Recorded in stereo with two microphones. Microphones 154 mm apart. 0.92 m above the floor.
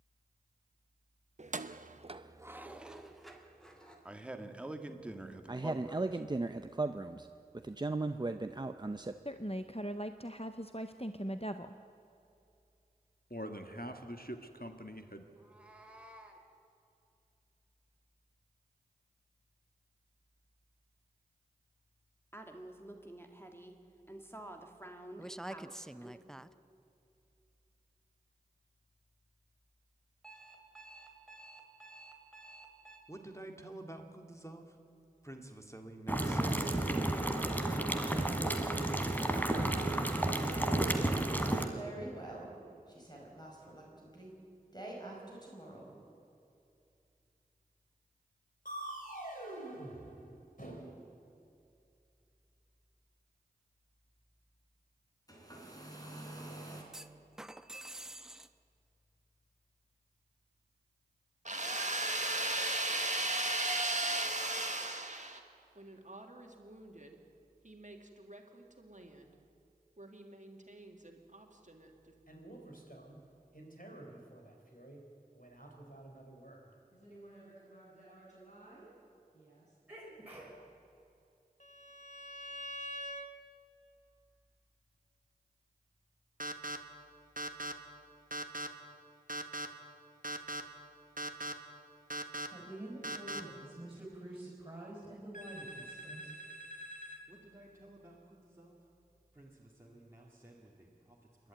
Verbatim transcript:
I had an elegant dinner at the I had an elegant dinner at the club rooms with a gentleman who had been out on the sip. Certainly, Cutter liked to have his wife think him a devil. More than half of the ship's company had... Adam was looking at Hetty and saw the frown. I wish I could sing like that. What did I tell about Kutuzov, Prince of Vasily? Very well, she said at last reluctantly. Day after tomorrow. When an otter is wounded, he makes directly to land, where he maintains an obstinate defense. And Wolverstone, in terror before that fury, went out without another word. Has anyone ever carved that arch alive? He asked. At the end of the performance, Mister Priest surprised and delighted his friends. What did I tell about Kutuzov? Prince Vasily now said with a prophet's pride.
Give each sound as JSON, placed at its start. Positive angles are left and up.
{"t": 1.4, "sound": "keys jangling", "side_deg": -50, "distance_m": 0.8}
{"t": 4.0, "sound": "a man speaking", "side_deg": -5, "distance_m": 1.5}
{"t": 5.5, "sound": "a man speaking", "side_deg": -30, "distance_m": 0.6}
{"t": 9.2, "sound": "a woman speaking", "side_deg": 40, "distance_m": 0.6}
{"t": 13.3, "sound": "a man speaking", "side_deg": 75, "distance_m": 1.3}
{"t": 15.4, "sound": "a cat meowing", "side_deg": -5, "distance_m": 2.0}
{"t": 22.3, "sound": "a woman speaking", "side_deg": 15, "distance_m": 2.0}
{"t": 25.2, "sound": "a woman speaking", "side_deg": 5, "distance_m": 0.6}
{"t": 30.2, "sound": "an alarm clock", "side_deg": 5, "distance_m": 2.5}
{"t": 33.1, "sound": "a man speaking", "side_deg": 20, "distance_m": 1.9}
{"t": 36.1, "sound": "boiling", "side_deg": 10, "distance_m": 1.5}
{"t": 41.8, "sound": "a woman speaking", "side_deg": 25, "distance_m": 5.0}
{"t": 48.6, "sound": "crushing", "side_deg": 60, "distance_m": 3.5}
{"t": 55.3, "sound": "a hair dryer", "side_deg": 25, "distance_m": 3.0}
{"t": 56.9, "sound": "a clunk", "side_deg": -5, "distance_m": 0.6}
{"t": 61.5, "sound": "a drill", "side_deg": -50, "distance_m": 1.5}
{"t": 65.8, "sound": "a woman speaking", "side_deg": -55, "distance_m": 2.0}
{"t": 72.3, "sound": "a man speaking", "side_deg": 65, "distance_m": 4.0}
{"t": 76.9, "sound": "a woman speaking", "side_deg": 50, "distance_m": 10.0}
{"t": 79.9, "sound": "a sneeze", "side_deg": -10, "distance_m": 5.5}
{"t": 81.6, "sound": "a violin", "side_deg": 55, "distance_m": 1.2}
{"t": 86.4, "sound": "an alarm", "side_deg": -60, "distance_m": 1.2}
{"t": 92.5, "sound": "a woman speaking", "side_deg": -30, "distance_m": 5.0}
{"t": 95.3, "sound": "a phone ringing", "side_deg": 55, "distance_m": 3.0}
{"t": 97.3, "sound": "a man speaking", "side_deg": -15, "distance_m": 2.5}